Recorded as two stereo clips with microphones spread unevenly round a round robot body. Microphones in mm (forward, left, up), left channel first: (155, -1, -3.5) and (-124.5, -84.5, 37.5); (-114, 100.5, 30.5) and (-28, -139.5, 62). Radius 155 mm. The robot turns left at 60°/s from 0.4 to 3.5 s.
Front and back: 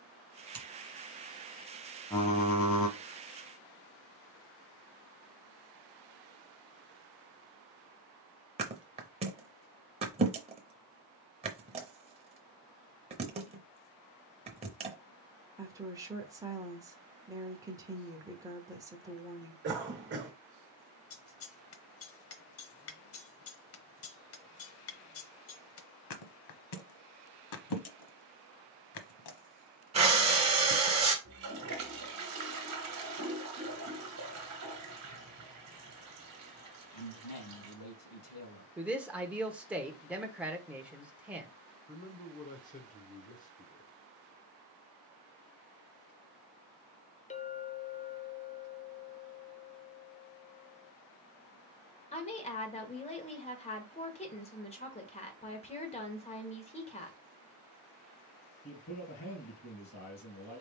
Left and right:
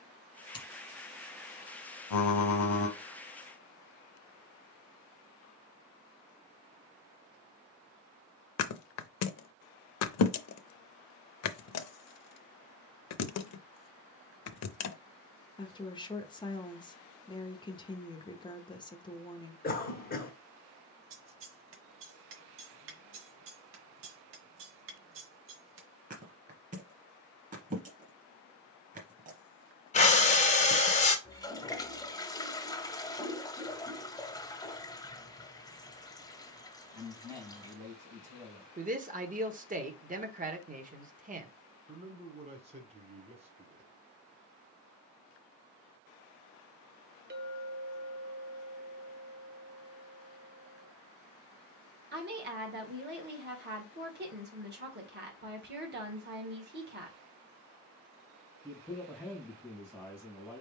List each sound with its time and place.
0.5 s scissors: 175° right, 1.8 m; by 0.7 s 175° left, 1.8 m
2.1 s typing on a keyboard: 100° left, 0.7 m; by 3.0 s 50° left, 0.7 m
8.6 s a thud: 125° left, 0.6 m
15.6 s a woman speaking: 115° left, 0.8 m
19.6 s a cough: 145° left, 1.2 m
21.1 s scissors: 25° right, 0.9 m
26.1 s a thud: 5° right, 0.9 m
29.9 s breathing: 130° left, 1.7 m
31.2 s a toilet flushing: 175° left, 1.2 m
36.9 s a man speaking: 10° left, 2.5 m
38.8 s a man speaking: 65° right, 1.0 m
41.9 s a man speaking: 10° right, 1.0 m
47.3 s a clink: 30° right, 0.7 m
52.1 s a woman speaking: 30° right, 1.6 m
58.6 s a man speaking: 15° left, 2.5 m